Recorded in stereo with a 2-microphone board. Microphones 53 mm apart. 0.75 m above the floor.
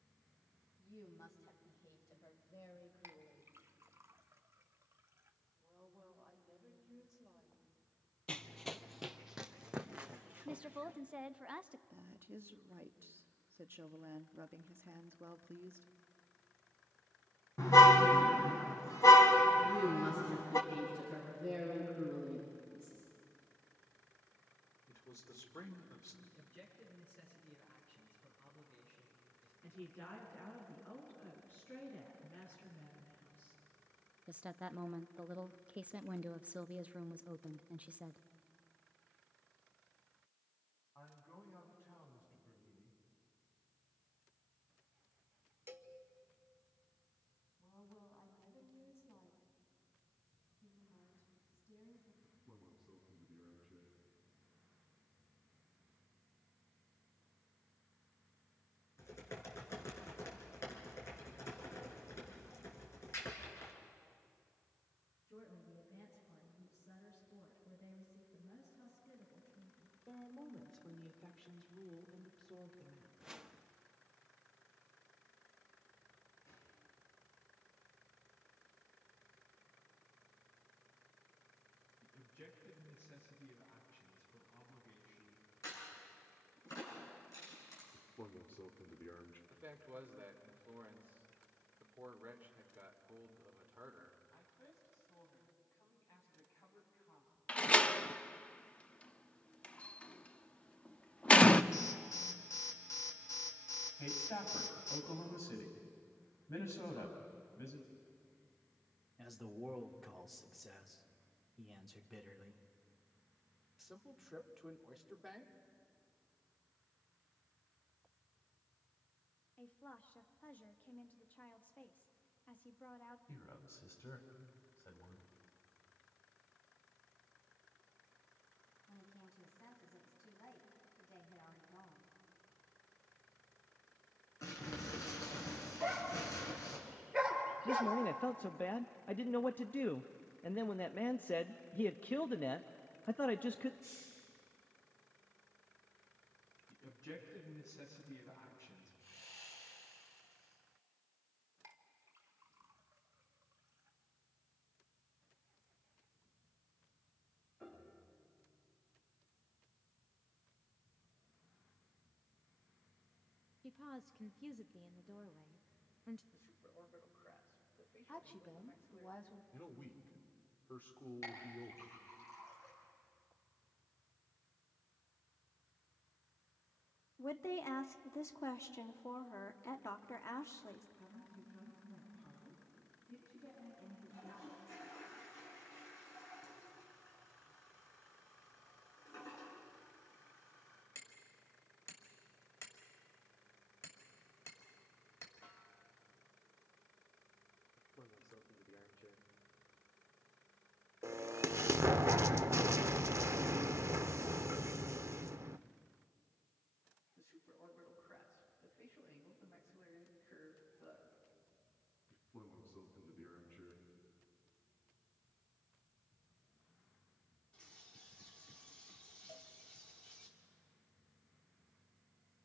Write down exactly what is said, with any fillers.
You must have behaved to her very cruelly. Well, well, I never knew its like. Mister Fullerton said for us to. That is right, said Chauvelin, rubbing his hands well pleased. You must have behaved to her very cruelly. It was the spring of... The objective necessity of actions for obligation is... And he dived out of the old oak straight at Master Madam House. Just at that moment, the little casement window of Sylvia's room was opened, and she said, I'm going out of town, Mister Bergini. Well, well, I never knew its like. He remarked, staring at the... Flung himself into the armchair. Shortly, the advance party reached Sutter's Fort, where they received the most hospitable treatment. There are moments when the affections rule and absorb the man. The objective necessity of actions for obligation... Flung himself into the armchair. The fact was that in Florence, the poor wretch had got hold of a Tartar. I first saw him coming out of a covered car. Kate Stafford, Oklahoma City. Minnesota. Visit... As the world calls success, he answered bitterly. A simple trip to an oyster bank? A flush of pleasure came into the child's face as he brought out... Cheer up, sister, said one. When he came to his senses, it was too late. The day had already dawned. This morning I felt so bad, I didn't know what to do. And then when that man said he had killed Annette, I thought I just could... The objective necessity of actions. She paused confusedly in the doorway. And the supraorbital crest. The facial Had she been? Why was... In a week, her school would be over. Would they ask this question for her at Doctor Ashley's? Haven't you come from that party? Didn't you get my invitation? Flung himself into the armchair. The supraorbital crest, the facial angle, the maxillary curve, the... He flung himself into the armchair.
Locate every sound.
0.8 s a woman speaking: 85° left, 4.5 m; by 3.9 s 65° left (ahead or behind), 1.9 m
3.0 s a clink: 60° right (ahead or behind), 0.8 m
5.6 s a woman speaking: 5° right (ahead or behind), 3 m
8.3 s running footsteps: 20° left (ahead or behind), 0.7 m; by 11.0 s 20° right (ahead or behind), 2.5 m
10.4 s a woman speaking: 25° right (ahead or behind), 0.6 m
11.9 s a woman speaking: 45° right (ahead or behind), 0.9 m
17.6 s a car horn: 85° left, 2.5 m
19.6 s a woman speaking: 25° left (ahead or behind), 8 m
24.9 s a man speaking: 65° left (ahead or behind), 2.5 m
26.2 s a man speaking: 35° left (ahead or behind), 7 m
29.6 s a woman speaking: 40° left (ahead or behind), 7 m
34.3 s a woman speaking: 25° right (ahead or behind), 0.6 m
41.0 s a man speaking: 45° left (ahead or behind), 5 m
45.7 s a cowbell: 45° right (ahead or behind), 0.8 m
47.6 s a woman speaking: 55° left (ahead or behind), 4.5 m
52.2 s a man speaking: centre (ahead or behind), 5.5 m
59.0 s typing on a keyboard: 60° left (ahead or behind), 3.5 m
65.3 s a woman speaking: 65° left (ahead or behind), 8.5 m
70.1 s a woman speaking: 10° left (ahead or behind), 2.5 m
73.2 s a whoosh: 10° right (ahead or behind), 0.8 m
76.5 s a gunshot: 75° left (ahead or behind), 5.5 m
82.0 s a man speaking: 45° left (ahead or behind), 6.5 m
85.6 s a crack: 80° left, 8 m
87.9 s a man speaking: 40° left (ahead or behind), 2 m
89.5 s a man speaking: 35° right (ahead or behind), 2.5 m
94.3 s a woman speaking: 60° left (ahead or behind), 5.5 m
97.5 s a door slam: 25° left (ahead or behind), 0.6 m
101.7 s an alarm: 75° left (ahead or behind), 3 m
104.0 s a woman speaking: 60° left (ahead or behind), 5.5 m
109.2 s a man speaking: centre (ahead or behind), 2 m
113.8 s a man speaking: 5° right (ahead or behind), 2.0 m
119.6 s a woman speaking: 30° left (ahead or behind), 1.3 m
123.3 s a man speaking: 60° left (ahead or behind), 3.5 m
128.9 s a woman speaking: 80° left, 5 m
134.4 s crumpling: 75° left (ahead or behind), 4 m
135.8 s a dog barking: 5° right (ahead or behind), 4 m
137.7 s a man speaking: 30° left (ahead or behind), 0.6 m
143.8 s a hiss: 75° left (ahead or behind), 5.5 m
146.7 s a man speaking: 65° left (ahead or behind), 6 m
149.0 s sawing: 80° left, 3.5 m
151.6 s a clink: 65° right (ahead or behind), 1.9 m
157.6 s a piano: 25° left (ahead or behind), 9.5 m
163.6 s a woman speaking: centre (ahead or behind), 0.6 m
166.3 s a man speaking: 50° left (ahead or behind), 3 m
168.1 s a woman speaking: 25° left (ahead or behind), 1.0 m
169.5 s a man speaking: 35° left (ahead or behind), 2.5 m
171.2 s a clink: 70° left (ahead or behind), 6 m
177.2 s a woman speaking: 60° left (ahead or behind), 1.1 m
181.0 s a woman speaking: 55° left (ahead or behind), 7 m
184.1 s a toilet flushing: 70° left (ahead or behind), 6 m
190.9 s hammering: 60° left (ahead or behind), 2.5 m
195.4 s a snare drum: 35° left (ahead or behind), 3 m
197.8 s a man speaking: 70° left (ahead or behind), 1.7 m
201.0 s an explosion: 55° right (ahead or behind), 0.5 m
207.2 s a man speaking: 55° left (ahead or behind), 5.5 m
212.1 s a man speaking: 45° left (ahead or behind), 7.5 m
217.5 s a bird: 20° left (ahead or behind), 2.5 m
219.3 s a cowbell: 70° left (ahead or behind), 1.0 m